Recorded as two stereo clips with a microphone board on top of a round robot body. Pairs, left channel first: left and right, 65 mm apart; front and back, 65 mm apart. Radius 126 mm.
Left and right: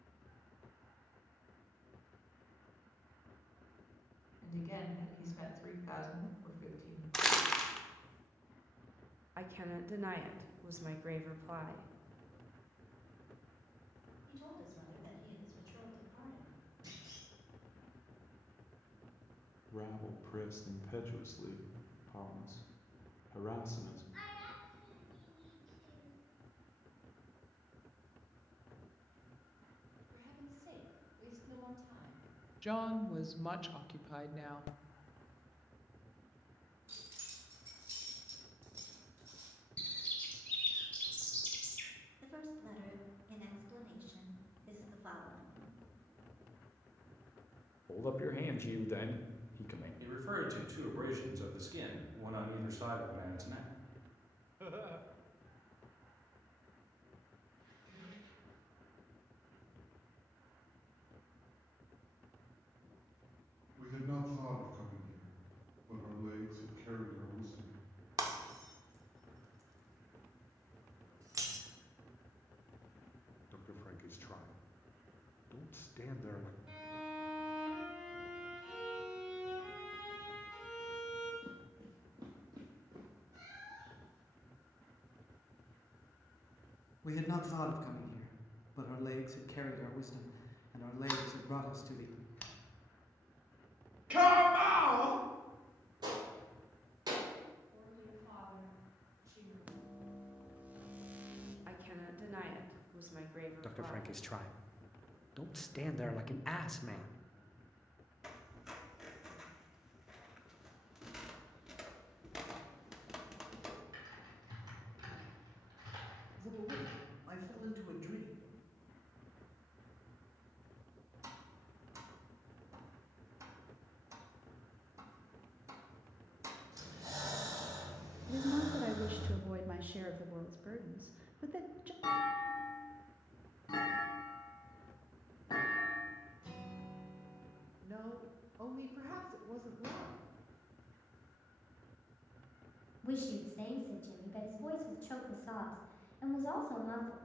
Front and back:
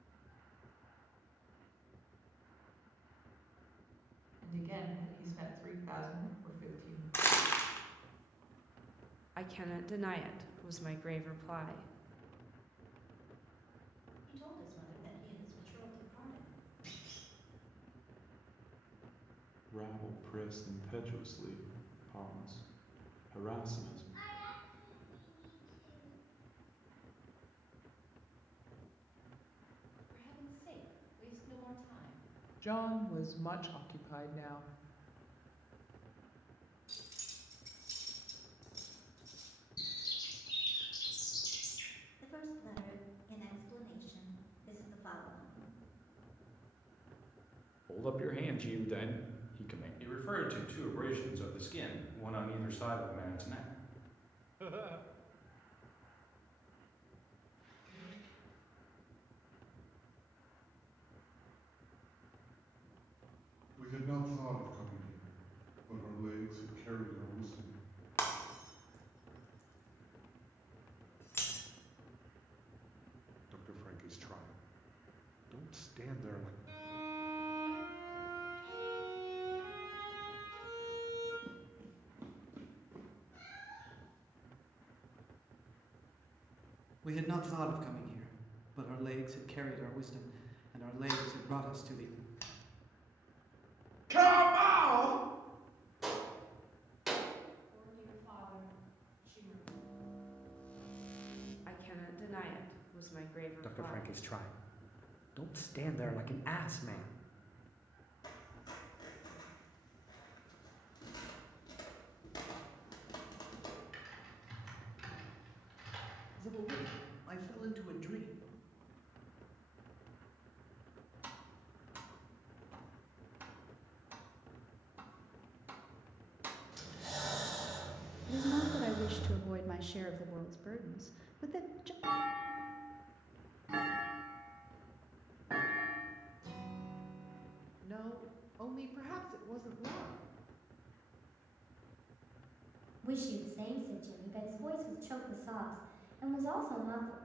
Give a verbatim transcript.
And again, he spent three thousand or fifteen. I cannot deny it, was my grave reply. He told his mother that he and his betrothed had parted. Raoul pressed impetuously, Hans, harassing us. I absolutely need to. For heaven's sake, waste no more time. John was much occupied now. The first letter in explanation is the following. Hold up your hands, you, then, he commanded. He referred to two abrasions of the skin, one on either side of the man's neck. We had not thought of coming here, but our legs had carried our wisdom. Doctor Frank is trying. Don't stand there like... We had not thought of coming here, but our legs had carried our wisdom, and our legs had brought us to the... Come out! Poor dear father, she murmured. I cannot deny it, was my grave reply. Doctor Frank is trying. Don't stand there like an ass, man. I fell into a dream. It is not that I wish to avoid my share of the world's burdens, but that... Ju- no, only perhaps it wasn't love. Wish you'd say, said Jimmy, but his voice was choked with sobs and was also muffled.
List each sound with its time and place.
4.4 s a woman speaking: 135° left, 1.2 m
7.1 s crumpling: 10° left, 0.9 m
9.4 s a woman speaking: 95° right, 0.6 m
14.3 s a woman speaking: 75° right, 2.5 m
16.8 s a clunk: 75° right, 1.7 m
19.7 s a man speaking: 65° left, 0.6 m
24.1 s a child speaking: straight ahead, 2 m
30.1 s a woman speaking: 65° right, 1.6 m
32.6 s a woman speaking: straight ahead, 0.6 m
36.9 s keys jangling: 140° right, 1.5 m
39.8 s a bird: 15° left, 1.2 m
42.2 s a woman speaking: 35° right, 1.5 m
47.9 s a man speaking: 65° left, 0.6 m
50.0 s a man speaking: 65° right, 1.0 m
54.6 s laughter: 130° right, 0.6 m
57.6 s a squeak: 85° right, 1.4 m
63.8 s a man speaking: 110° right, 1.7 m
68.2 s breaking glass: 55° right, 0.6 m
73.5 s a man speaking: 105° left, 0.6 m
76.7 s a violin: 165° right, 1.2 m
81.4 s footsteps: 130° right, 0.7 m; by 83.1 s 125° right, 1.6 m
83.3 s a cat meowing: 60° right, 2.5 m
87.0 s a man speaking: 100° left, 0.9 m
91.1 s a sliding door: 30° left, 1.2 m
94.1 s a shout: 155° right, 1.3 m
96.0 s a gunshot: 95° right, 1.2 m
97.7 s a woman speaking: 125° right, 2.5 m
99.7 s a microwave: 50° right, 0.6 m
101.7 s a woman speaking: 45° right, 1.0 m
103.6 s a man speaking: 10° left, 0.7 m
108.2 s a squeak: 5° right, 0.6 m
113.9 s typing on a keyboard: 90° right, 2 m
116.4 s a man speaking: 85° right, 1.4 m
121.2 s tapping: 120° right, 0.8 m
126.7 s breathing: 90° right, 1.3 m
128.3 s a woman speaking: 100° right, 0.6 m
132.0 s a clunk: 115° left, 0.8 m
136.4 s a guitar: 160° right, 1.0 m
137.8 s a woman speaking: 105° right, 0.7 m
139.8 s a drawer: 30° right, 1.8 m
143.0 s a woman speaking: 145° left, 1.5 m